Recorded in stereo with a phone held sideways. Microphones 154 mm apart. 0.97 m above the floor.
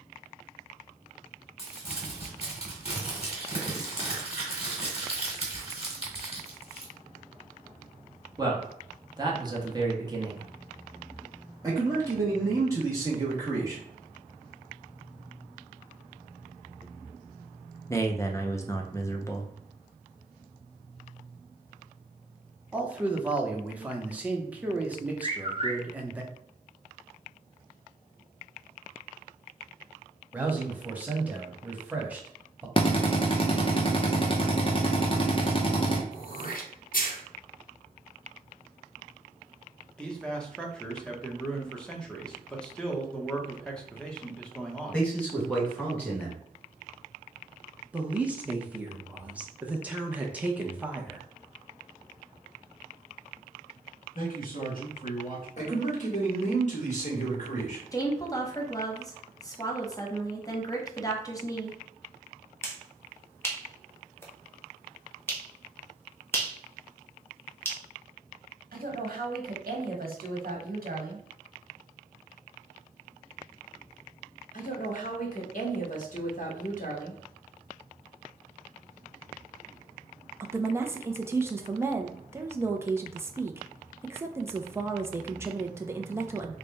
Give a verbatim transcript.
Well, that was at the very beginning. I could not give any name to this singular creation. Nay, then I was not miserable. All through the volume we find the same curious mixture of good and bad. Rousing before sundown, refreshed. These vast structures have been ruined for centuries, but still the work of excavation is going on. Places with white fronts in them. The least they feared was that the town had taken fire. Thank you, Sergeant, for your watch. I could not give any name to these singular creations. Jane pulled off her gloves, swallowed suddenly, then gripped the doctor's knee. I don't know how we could any of us do without you, darling. I don't know how we could any of us do without you, darling. Of the monastic institutions for men, there is no occasion to speak, except insofar as they contributed to the intellectual and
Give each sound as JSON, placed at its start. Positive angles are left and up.
{"t": 1.6, "sound": "crumpling", "side_deg": 40, "distance_m": 1.8}
{"t": 8.4, "sound": "a man speaking", "side_deg": -25, "distance_m": 1.1}
{"t": 11.6, "sound": "a man speaking", "side_deg": -20, "distance_m": 1.0}
{"t": 17.9, "sound": "a man speaking", "side_deg": 20, "distance_m": 0.6}
{"t": 22.7, "sound": "a man speaking", "side_deg": -10, "distance_m": 0.8}
{"t": 25.2, "sound": "a bird", "side_deg": -35, "distance_m": 0.8}
{"t": 30.3, "sound": "a man speaking", "side_deg": -10, "distance_m": 1.1}
{"t": 32.8, "sound": "a drill", "side_deg": 35, "distance_m": 0.8}
{"t": 36.1, "sound": "throat clearing", "side_deg": 65, "distance_m": 0.9}
{"t": 40.0, "sound": "a man speaking", "side_deg": 5, "distance_m": 0.9}
{"t": 44.9, "sound": "a man speaking", "side_deg": 10, "distance_m": 1.8}
{"t": 47.9, "sound": "a woman speaking", "side_deg": -10, "distance_m": 0.8}
{"t": 54.1, "sound": "a man speaking", "side_deg": 65, "distance_m": 2.0}
{"t": 55.6, "sound": "a man speaking", "side_deg": 55, "distance_m": 1.6}
{"t": 57.9, "sound": "a woman speaking", "side_deg": 25, "distance_m": 0.9}
{"t": 62.6, "sound": "a finger snap", "side_deg": 15, "distance_m": 0.9}
{"t": 68.7, "sound": "a woman speaking", "side_deg": -70, "distance_m": 1.3}
{"t": 74.5, "sound": "a woman speaking", "side_deg": 55, "distance_m": 1.3}
{"t": 80.4, "sound": "a woman speaking", "side_deg": -15, "distance_m": 0.5}